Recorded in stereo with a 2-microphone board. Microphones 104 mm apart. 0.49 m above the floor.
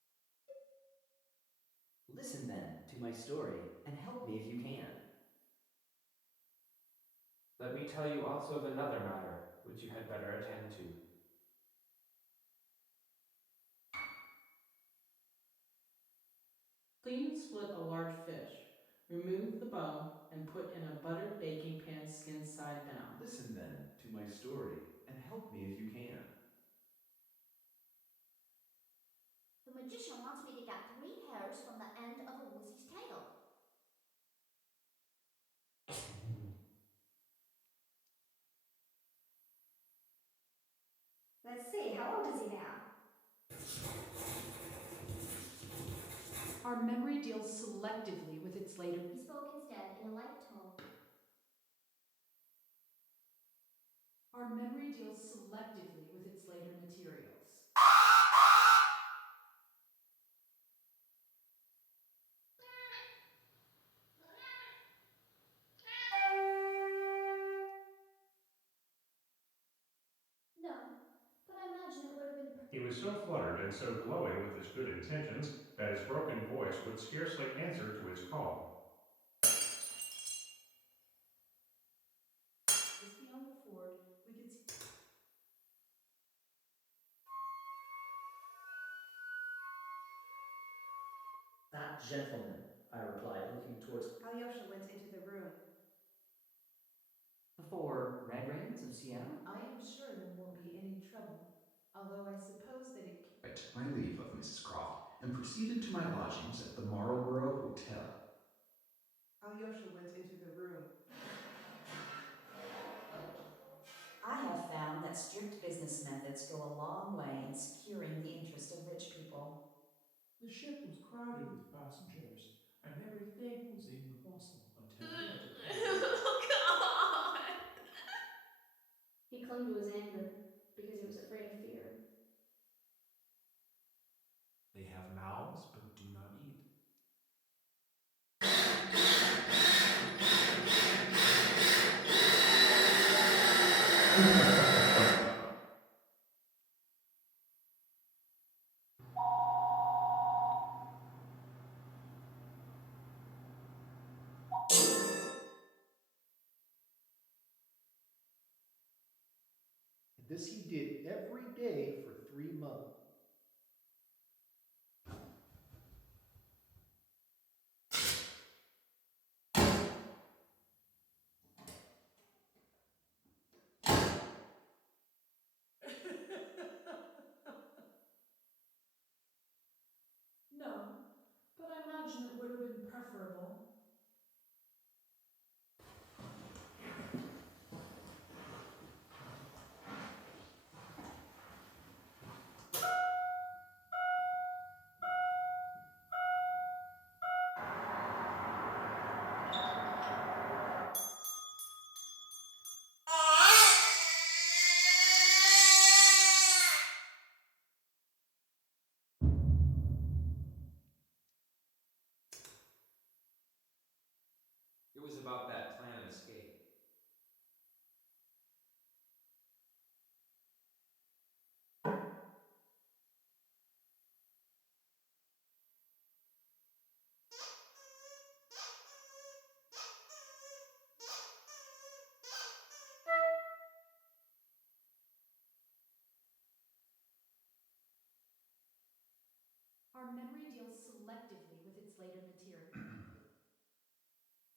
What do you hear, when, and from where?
0.5 s a cowbell: 55° left (ahead or behind), 0.6 m
2.1 s a man speaking: 35° left (ahead or behind), 0.8 m
7.6 s a man speaking: 40° left (ahead or behind), 1.6 m
13.9 s a piano: 60° right (ahead or behind), 1.6 m
17.0 s a woman speaking: 15° left (ahead or behind), 1.3 m
23.1 s a man speaking: 10° right (ahead or behind), 1.0 m
29.7 s a woman speaking: 25° right (ahead or behind), 0.8 m
35.9 s breathing: 55° left (ahead or behind), 0.6 m
41.4 s a woman speaking: 20° left (ahead or behind), 1.1 m
43.5 s writing: 75° right (ahead or behind), 1.0 m
46.6 s a woman speaking: 10° right (ahead or behind), 0.7 m
49.1 s a woman speaking: centre (ahead or behind), 1.5 m
50.8 s a drawer: 50° left (ahead or behind), 0.8 m
54.3 s a woman speaking: 30° left (ahead or behind), 1.0 m
57.8 s an alarm: 30° right (ahead or behind), 0.7 m
62.6 s a cat meowing: 35° left (ahead or behind), 0.6 m
66.1 s a flute: 50° right (ahead or behind), 0.9 m
70.6 s a woman speaking: 15° left (ahead or behind), 1.4 m
72.7 s a man speaking: 55° right (ahead or behind), 1.7 m
79.4 s breaking glass: 40° right (ahead or behind), 0.9 m
83.0 s a woman speaking: 5° right (ahead or behind), 1.5 m
84.7 s a finger snap: 40° right (ahead or behind), 1.0 m
87.3 s a flute: 35° right (ahead or behind), 0.9 m
91.7 s a man speaking: 45° left (ahead or behind), 1.5 m
94.2 s a woman speaking: 15° left (ahead or behind), 0.8 m
97.6 s a man speaking: 20° right (ahead or behind), 0.7 m
99.5 s a woman speaking: 20° right (ahead or behind), 1.3 m
103.4 s a man speaking: 25° left (ahead or behind), 1.3 m
109.4 s a woman speaking: 25° right (ahead or behind), 1.7 m
111.1 s a drawer: 5° left (ahead or behind), 2.0 m
114.2 s a woman speaking: 45° right (ahead or behind), 1.5 m
120.4 s a woman speaking: 45° left (ahead or behind), 1.5 m
125.0 s crying: 5° right (ahead or behind), 0.7 m
129.3 s a woman speaking: 45° right (ahead or behind), 1.0 m
134.7 s a man speaking: centre (ahead or behind), 1.0 m
138.4 s a drill: 45° right (ahead or behind), 0.8 m
144.1 s laughter: 20° left (ahead or behind), 1.3 m
149.0 s a phone ringing: 10° right (ahead or behind), 0.6 m
154.7 s a chime: 60° left (ahead or behind), 0.6 m
160.2 s a man speaking: 10° right (ahead or behind), 0.7 m
165.1 s a bird: 5° left (ahead or behind), 1.3 m
167.9 s tearing paper: 25° right (ahead or behind), 0.6 m
169.5 s a door slam: 65° left (ahead or behind), 1.5 m
175.8 s a giggle: 25° left (ahead or behind), 0.6 m
180.5 s a woman speaking: 30° left (ahead or behind), 1.0 m
185.8 s footsteps: centre (ahead or behind), 1.3 m; by 192.6 s 25° left (ahead or behind), 3.5 m
192.7 s a chime: 80° left, 1.8 m
197.6 s a doorbell: 10° right (ahead or behind), 1.9 m
200.9 s a bell: centre (ahead or behind), 1.2 m
203.1 s a baby crying: 50° right (ahead or behind), 0.8 m
209.2 s a thud: 65° right (ahead or behind), 0.8 m
212.3 s a finger snap: 5° right (ahead or behind), 0.9 m
214.9 s a man speaking: 35° right (ahead or behind), 0.9 m
221.8 s knocking: 55° right (ahead or behind), 1.5 m
227.3 s a squeak: 30° right (ahead or behind), 0.8 m
233.1 s a flute: 15° right (ahead or behind), 0.7 m
239.9 s a woman speaking: 15° right (ahead or behind), 0.9 m
242.7 s throat clearing: 10° left (ahead or behind), 0.8 m